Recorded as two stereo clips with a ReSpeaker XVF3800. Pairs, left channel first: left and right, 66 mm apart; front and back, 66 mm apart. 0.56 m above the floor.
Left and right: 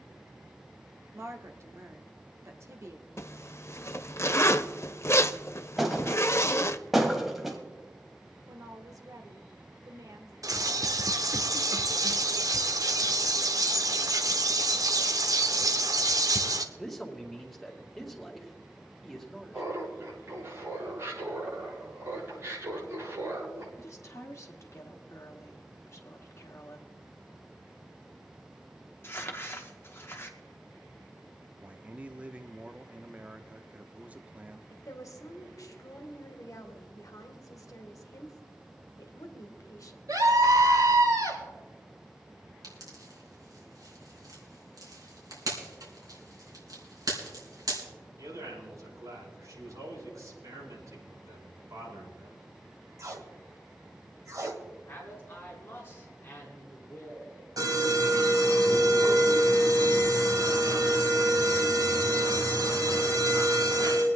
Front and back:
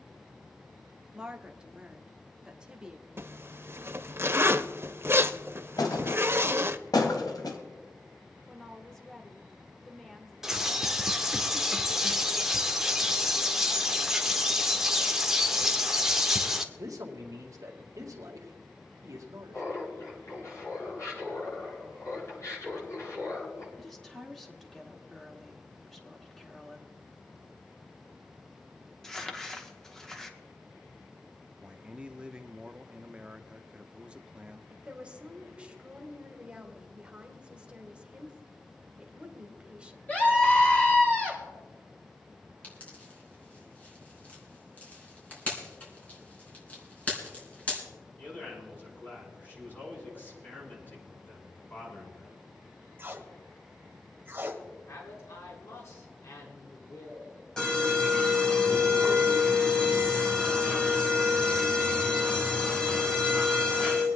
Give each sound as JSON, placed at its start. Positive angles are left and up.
{"t": 1.1, "sound": "a woman speaking", "azimuth_deg": -105, "distance_m": 1.0}
{"t": 3.2, "sound": "a zipper", "azimuth_deg": 135, "distance_m": 0.5}
{"t": 5.8, "sound": "a thud", "azimuth_deg": -5, "distance_m": 1.6}
{"t": 8.5, "sound": "a woman speaking", "azimuth_deg": -85, "distance_m": 1.3}
{"t": 10.4, "sound": "a bird", "azimuth_deg": -95, "distance_m": 0.8}
{"t": 16.8, "sound": "a man speaking", "azimuth_deg": 180, "distance_m": 2.0}
{"t": 19.5, "sound": "laughter", "azimuth_deg": -40, "distance_m": 6.5}
{"t": 23.8, "sound": "a woman speaking", "azimuth_deg": 80, "distance_m": 1.6}
{"t": 29.0, "sound": "crumpling", "azimuth_deg": 75, "distance_m": 1.2}
{"t": 31.6, "sound": "a man speaking", "azimuth_deg": -120, "distance_m": 0.7}
{"t": 34.7, "sound": "a woman speaking", "azimuth_deg": 110, "distance_m": 1.6}
{"t": 40.1, "sound": "a scream", "azimuth_deg": -65, "distance_m": 5.5}
{"t": 42.6, "sound": "a pop", "azimuth_deg": -65, "distance_m": 4.0}
{"t": 48.2, "sound": "a man speaking", "azimuth_deg": -55, "distance_m": 6.0}
{"t": 53.0, "sound": "tape being pulled", "azimuth_deg": -120, "distance_m": 1.7}
{"t": 54.9, "sound": "a man speaking", "azimuth_deg": 30, "distance_m": 4.5}
{"t": 57.6, "sound": "an alarm", "azimuth_deg": -75, "distance_m": 6.5}